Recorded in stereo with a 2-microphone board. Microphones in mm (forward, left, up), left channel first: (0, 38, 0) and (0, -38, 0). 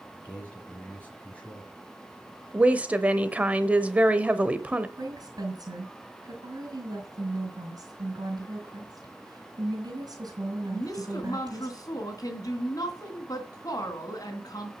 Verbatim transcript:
Waste of any kind is very heavily punished. Frank Spencer had already left the Mohawks and gone to breakfast. When McGinnis was well enough Mister to go back Montresor can do nothing but quarrel and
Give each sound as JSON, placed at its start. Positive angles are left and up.
{"t": 0.1, "sound": "a man speaking", "side_deg": 20, "distance_m": 4.0}
{"t": 2.5, "sound": "a woman speaking", "side_deg": -20, "distance_m": 0.9}
{"t": 5.0, "sound": "a woman speaking", "side_deg": -65, "distance_m": 4.0}
{"t": 10.7, "sound": "a woman speaking", "side_deg": 55, "distance_m": 3.5}